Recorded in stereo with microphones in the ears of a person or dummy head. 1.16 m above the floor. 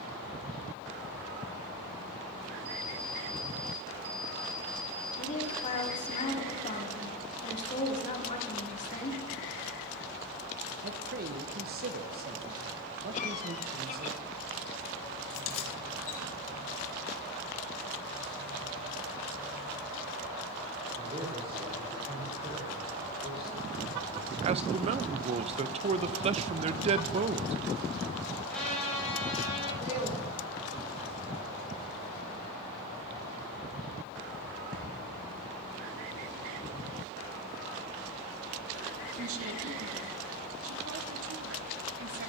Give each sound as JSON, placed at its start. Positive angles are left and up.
{"t": 2.6, "sound": "an alarm clock", "side_deg": -65, "distance_m": 6.0}
{"t": 5.2, "sound": "a woman speaking", "side_deg": 40, "distance_m": 2.5}
{"t": 10.8, "sound": "a man speaking", "side_deg": -45, "distance_m": 0.9}
{"t": 13.1, "sound": "a cough", "side_deg": 40, "distance_m": 1.3}
{"t": 15.3, "sound": "keys jangling", "side_deg": 80, "distance_m": 1.7}
{"t": 21.0, "sound": "a man speaking", "side_deg": -30, "distance_m": 3.5}
{"t": 24.4, "sound": "a man speaking", "side_deg": -35, "distance_m": 0.5}
{"t": 28.5, "sound": "a trumpet", "side_deg": 5, "distance_m": 7.0}
{"t": 29.8, "sound": "a man speaking", "side_deg": -40, "distance_m": 5.0}
{"t": 34.7, "sound": "a thud", "side_deg": -70, "distance_m": 4.0}
{"t": 39.2, "sound": "a woman speaking", "side_deg": -70, "distance_m": 1.9}